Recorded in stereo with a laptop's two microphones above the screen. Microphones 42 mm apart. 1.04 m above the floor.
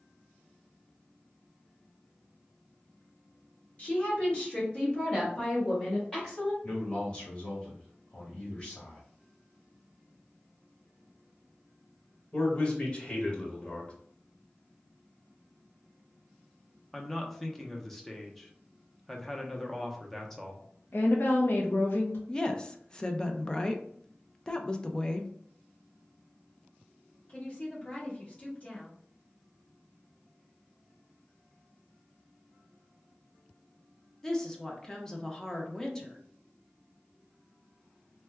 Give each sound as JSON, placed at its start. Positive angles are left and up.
{"t": 3.8, "sound": "a woman speaking", "side_deg": 35, "distance_m": 1.2}
{"t": 6.6, "sound": "a man speaking", "side_deg": 25, "distance_m": 1.5}
{"t": 12.3, "sound": "a man speaking", "side_deg": 25, "distance_m": 1.6}
{"t": 16.9, "sound": "a man speaking", "side_deg": 5, "distance_m": 0.7}
{"t": 20.9, "sound": "a woman speaking", "side_deg": 55, "distance_m": 0.7}
{"t": 22.3, "sound": "a woman speaking", "side_deg": 20, "distance_m": 0.5}
{"t": 27.3, "sound": "a woman speaking", "side_deg": 40, "distance_m": 1.5}
{"t": 34.2, "sound": "a woman speaking", "side_deg": 15, "distance_m": 0.8}